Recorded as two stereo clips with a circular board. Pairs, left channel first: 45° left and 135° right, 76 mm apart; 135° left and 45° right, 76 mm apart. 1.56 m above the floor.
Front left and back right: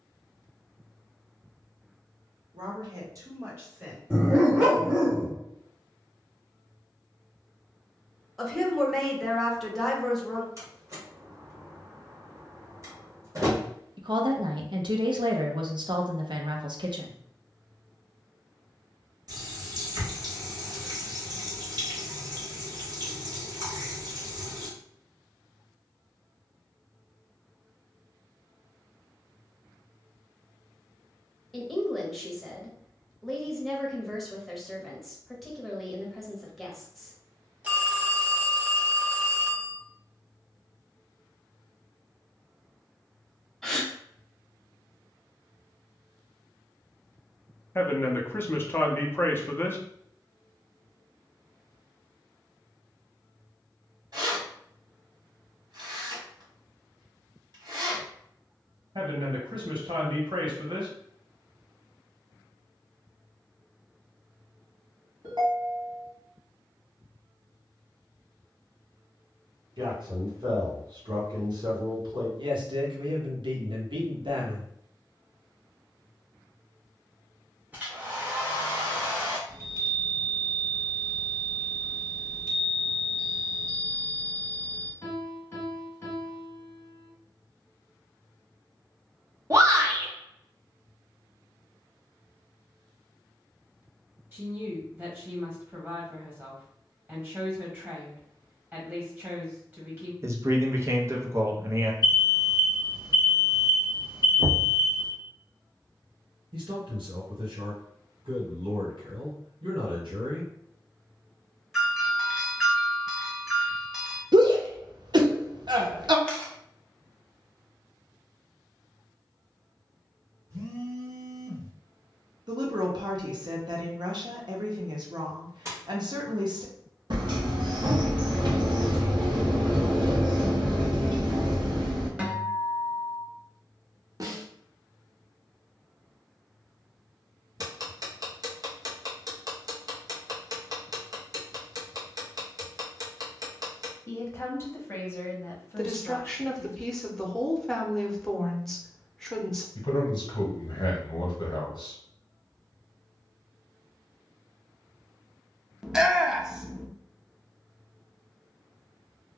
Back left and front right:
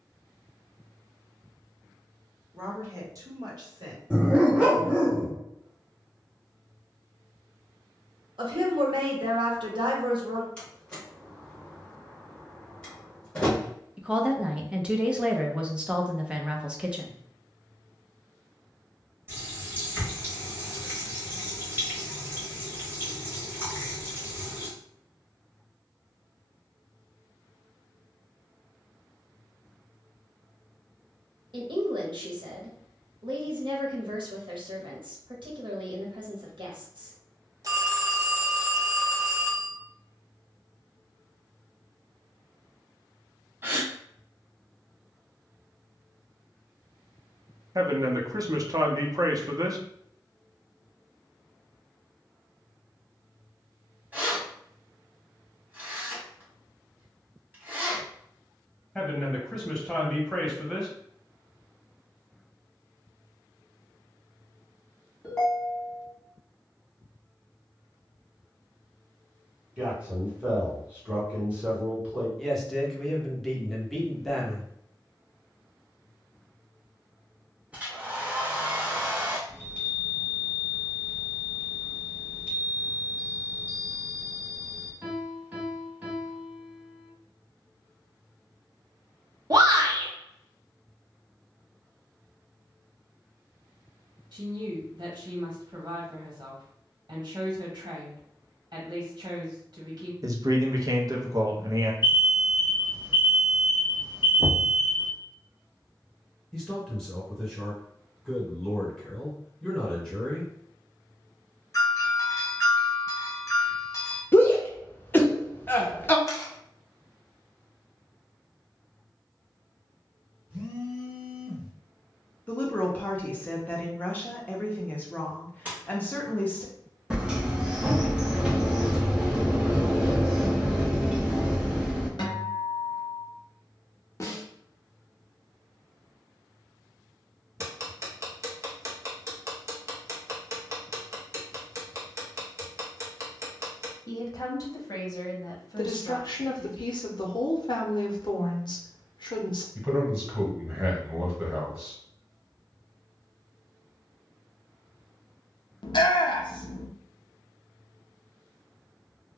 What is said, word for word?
Robert had too much sense. Of him were made thereafter divers run. He called that night, and two days later it was installed in the Van Raffles kitchen. In England, she said, ladies never converse with their servants, particularly in the presence of guests. Heaven and the Christmas time be praised for this. Heaven and the Christmas time be praised for this. Jackson fell, struck in several places. Yes, Dick, we have been beaten, and beaten badly. She knew that she must provide for herself, and chose her trade, at least chose to be keep. His breathing became difficult, and he... He stopped himself with a sharp, "Good Lord, Carol, you're not a jury." The Liberal Party said that in Russia everything is wrong, and certainly st- He had come to the Fraser in that first the destruction of the peace of the whole family of Thorns shouldn't. He put on his coat and hat and left the house. Ass!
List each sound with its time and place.
2.5 s a woman speaking: 110° right, 1.0 m; by 4.0 s 65° right, 1.3 m
4.1 s a dog barking: 95° right, 1.2 m
8.4 s a woman speaking: 45° right, 0.8 m
10.6 s a door slam: 155° right, 1.0 m
14.0 s a woman speaking: 120° right, 0.5 m
19.3 s a running tap: 110° right, 1.2 m
31.5 s a woman speaking: 45° right, 0.9 m
37.6 s a phone ringing: 70° right, 0.8 m
43.6 s a gasp: 35° right, 0.6 m
47.8 s a man speaking: 15° right, 0.5 m
54.1 s keys jangling: 110° right, 1.3 m
59.0 s a man speaking: 135° right, 1.3 m
65.2 s a ringtone: 150° right, 1.3 m
69.8 s a man speaking: 120° right, 1.2 m
72.4 s a man speaking: 135° right, 0.8 m
77.7 s a hair dryer: 95° right, 1.0 m
79.5 s a chime: 105° right, 1.6 m
85.0 s a piano: 10° left, 1.6 m
89.5 s a shout: 85° right, 0.9 m
94.3 s a woman speaking: 70° right, 1.4 m
100.2 s a man speaking: 85° right, 0.6 m
102.0 s an alarm: 20° left, 1.2 m
104.4 s knocking: 105° right, 0.7 m
106.5 s a man speaking: 140° right, 1.3 m
111.7 s a doorbell: 140° left, 0.8 m
114.3 s a shout: 160° right, 0.6 m
116.3 s a camera shutter: 115° left, 0.7 m
120.5 s a phone buzzing: 110° right, 1.3 m
122.5 s a woman speaking: 155° right, 0.6 m
125.7 s a splash: 105° right, 1.0 m
127.1 s a sliding door: 125° right, 0.6 m
132.2 s a guitar: 150° left, 0.8 m
134.2 s a snare drum: 175° right, 0.6 m
137.6 s ticking: 100° right, 0.6 m
144.1 s a woman speaking: 100° left, 0.7 m
145.8 s a woman speaking: 130° left, 0.6 m
149.8 s a man speaking: 15° left, 0.9 m
155.8 s a shout: 145° left, 0.5 m